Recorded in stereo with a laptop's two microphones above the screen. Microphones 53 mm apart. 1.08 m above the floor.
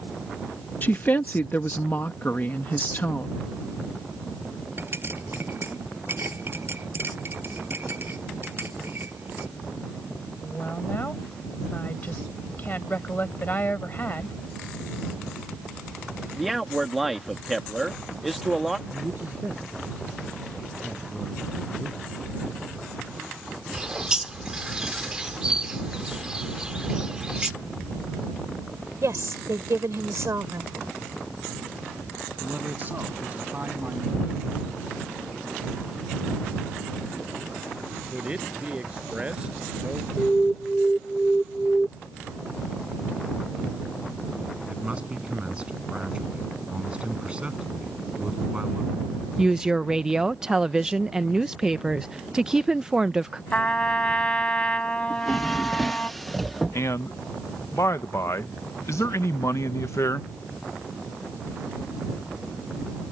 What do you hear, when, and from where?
0.8 s a woman speaking: 40° left (ahead or behind)
4.8 s a pop: 50° right (ahead or behind)
10.4 s a woman speaking: 35° left (ahead or behind)
16.4 s a man speaking: 5° right (ahead or behind)
18.9 s a man speaking: 35° right (ahead or behind)
23.7 s a bird: 15° right (ahead or behind)
27.6 s an explosion: 55° right (ahead or behind)
29.0 s a woman speaking: 70° right (ahead or behind)
32.4 s a man speaking: 40° right (ahead or behind)
38.1 s a man speaking: 20° right (ahead or behind)
40.2 s an alarm: 5° left (ahead or behind)
44.7 s a man speaking: 25° right (ahead or behind)
49.4 s a woman speaking: 10° right (ahead or behind)
53.5 s a trumpet: 30° left (ahead or behind)
55.1 s a drawer: centre (ahead or behind)
56.8 s a man speaking: 65° left (ahead or behind)